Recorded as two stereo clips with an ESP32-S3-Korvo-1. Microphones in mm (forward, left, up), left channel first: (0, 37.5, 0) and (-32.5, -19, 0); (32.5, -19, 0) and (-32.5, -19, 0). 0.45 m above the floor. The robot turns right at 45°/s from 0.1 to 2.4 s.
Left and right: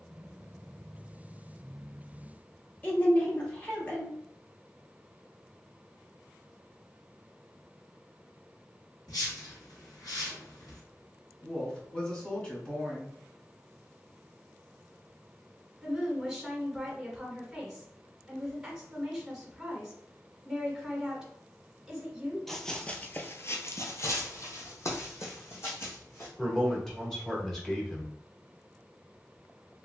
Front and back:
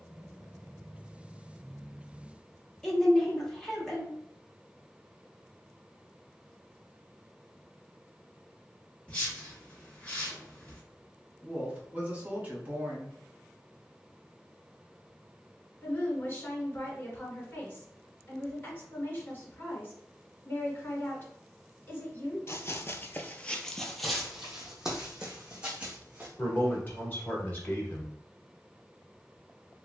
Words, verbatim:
In the name of heaven, Wolf was a soldier born. The moon was shining brightly upon her face, and with an exclamation of surprise, Mary cried out, "Is it you?" For a moment, Tom's heart misgave him.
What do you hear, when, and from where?
2.8 s a woman speaking: 70° left, 0.9 m
9.1 s a whoosh: 65° left, 1.6 m
11.4 s a woman speaking: 125° left, 1.5 m
15.8 s a woman speaking: 30° right, 1.6 m
22.5 s running footsteps: 25° right, 0.6 m; by 26.3 s 105° left, 1.8 m
26.4 s a man speaking: 20° right, 1.0 m